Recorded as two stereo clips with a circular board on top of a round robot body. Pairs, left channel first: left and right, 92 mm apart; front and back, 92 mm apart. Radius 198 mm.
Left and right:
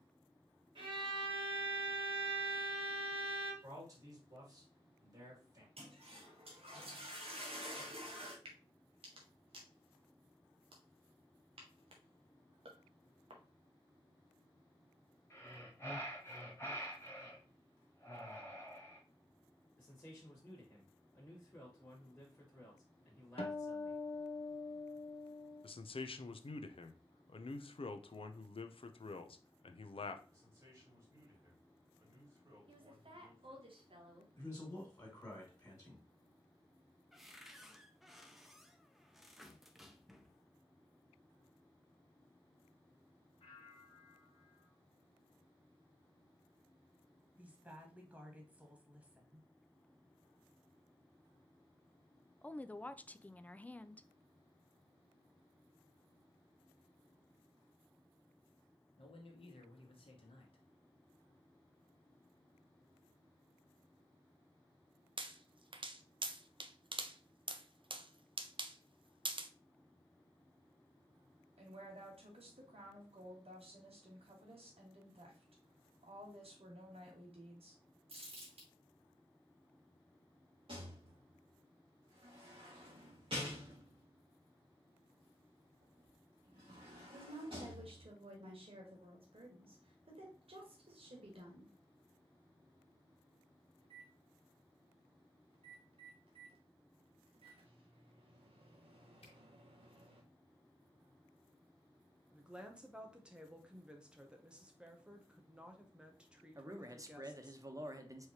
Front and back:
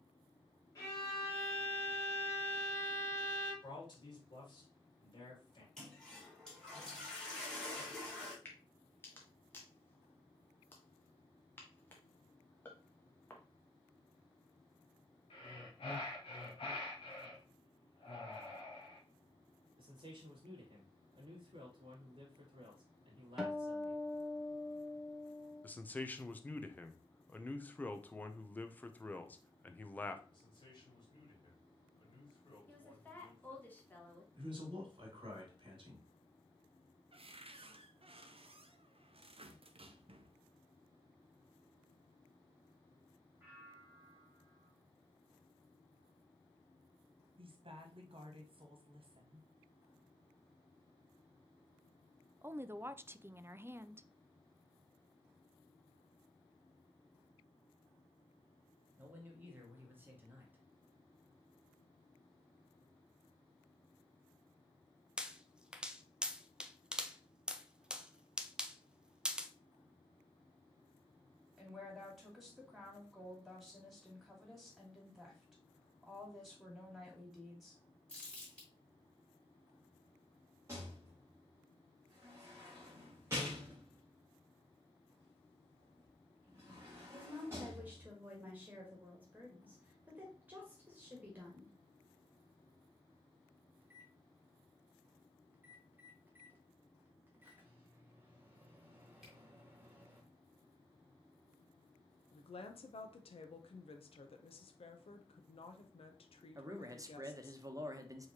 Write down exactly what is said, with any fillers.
Crawl to these bluffs, they're fantastic. The sensation was new to him, a new thrill to one who lived for thrills, and he laughed suddenly. The sensation was new to him, a new thrill to one who lived for thrills, and he laughed. The sensation was new to him, a new thrill to one who lived for thrills. He was a fat, oldish fellow. It was a wolf, I cried, panting. These badly guarded souls listen. Only the watch ticking in her hand. No one knew either what he would say tonight. And where thou tookest the crown of gold, thou sinnest in covetous and in theft. All this were no knightly deeds. To avoid my share of the world's burdens, but that justice should be done. The glance about the table convinced her that Missus Fairford could not have meant to treat. A rumor had spread that his volor had been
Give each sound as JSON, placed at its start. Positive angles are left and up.
{"t": 0.8, "sound": "a violin", "azimuth_deg": -55, "distance_m": 2.5}
{"t": 3.6, "sound": "a man speaking", "azimuth_deg": -40, "distance_m": 2.5}
{"t": 5.8, "sound": "a toilet flushing", "azimuth_deg": -85, "distance_m": 2.0}
{"t": 8.4, "sound": "a crack", "azimuth_deg": -70, "distance_m": 0.7}
{"t": 15.3, "sound": "breathing", "azimuth_deg": 25, "distance_m": 0.6}
{"t": 19.8, "sound": "a man speaking", "azimuth_deg": 160, "distance_m": 1.5}
{"t": 23.4, "sound": "a guitar", "azimuth_deg": 95, "distance_m": 0.9}
{"t": 25.6, "sound": "a man speaking", "azimuth_deg": 75, "distance_m": 0.6}
{"t": 30.3, "sound": "a man speaking", "azimuth_deg": -30, "distance_m": 2.5}
{"t": 32.7, "sound": "a woman speaking", "azimuth_deg": -70, "distance_m": 1.7}
{"t": 34.4, "sound": "a man speaking", "azimuth_deg": 140, "distance_m": 1.9}
{"t": 37.1, "sound": "a cupboard door", "azimuth_deg": 180, "distance_m": 0.7}
{"t": 43.4, "sound": "a bell", "azimuth_deg": 115, "distance_m": 1.2}
{"t": 47.4, "sound": "a woman speaking", "azimuth_deg": -170, "distance_m": 1.3}
{"t": 52.4, "sound": "a woman speaking", "azimuth_deg": 145, "distance_m": 0.5}
{"t": 59.0, "sound": "a man speaking", "azimuth_deg": 110, "distance_m": 1.3}
{"t": 65.2, "sound": "a pop", "azimuth_deg": -100, "distance_m": 0.7}
{"t": 71.6, "sound": "a woman speaking", "azimuth_deg": -90, "distance_m": 2.5}
{"t": 78.1, "sound": "crumpling", "azimuth_deg": -80, "distance_m": 2.0}
{"t": 80.7, "sound": "a rattle", "azimuth_deg": -120, "distance_m": 0.5}
{"t": 87.1, "sound": "a woman speaking", "azimuth_deg": -105, "distance_m": 1.4}
{"t": 93.8, "sound": "a microwave", "azimuth_deg": -110, "distance_m": 0.5}
{"t": 99.2, "sound": "a camera shutter", "azimuth_deg": 90, "distance_m": 2.0}
{"t": 102.3, "sound": "a woman speaking", "azimuth_deg": -10, "distance_m": 0.7}
{"t": 106.5, "sound": "a man speaking", "azimuth_deg": -135, "distance_m": 1.0}